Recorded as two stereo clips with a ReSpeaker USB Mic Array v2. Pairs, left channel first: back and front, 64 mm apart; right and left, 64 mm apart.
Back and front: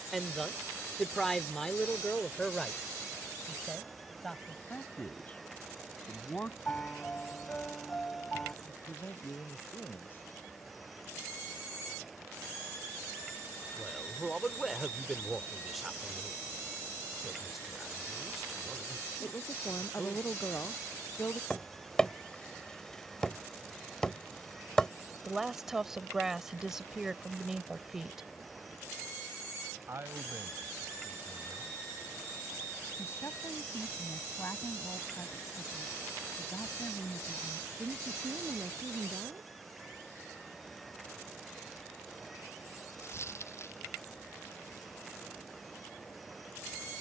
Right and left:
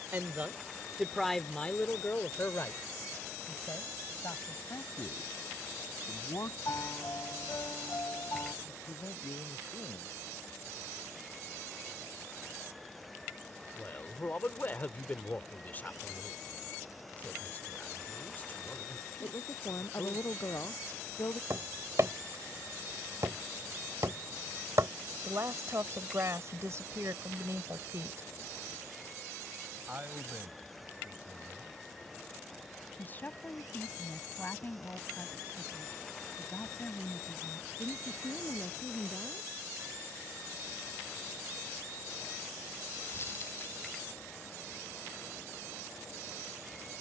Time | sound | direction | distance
0.1 | a woman speaking | 90° left | ?
4.7 | a man speaking | 115° right | ?
6.7 | a piano | 115° right | ?
8.6 | a man speaking | 125° right | ?
13.8 | a man speaking | 85° right | ?
19.2 | a woman speaking | 125° right | ?
21.5 | tapping | 105° left | ?
25.2 | a woman speaking | 80° left | ?
29.9 | a man speaking | 35° left | ?
33.0 | a woman speaking | 145° right | ?
37.8 | a woman speaking | 50° right | ?
43.0 | a dropped coin | 140° right | ?